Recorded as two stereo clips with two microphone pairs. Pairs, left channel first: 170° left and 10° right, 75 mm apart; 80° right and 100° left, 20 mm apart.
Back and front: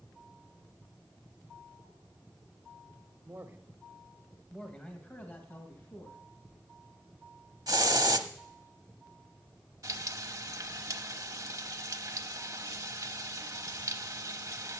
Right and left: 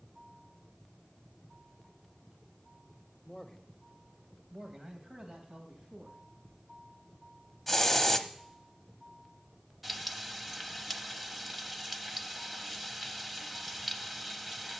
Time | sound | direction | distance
3.2 | a man speaking | 15° right | 1.2 m
7.7 | a hiss | straight ahead | 0.8 m
9.8 | frying | 20° left | 0.8 m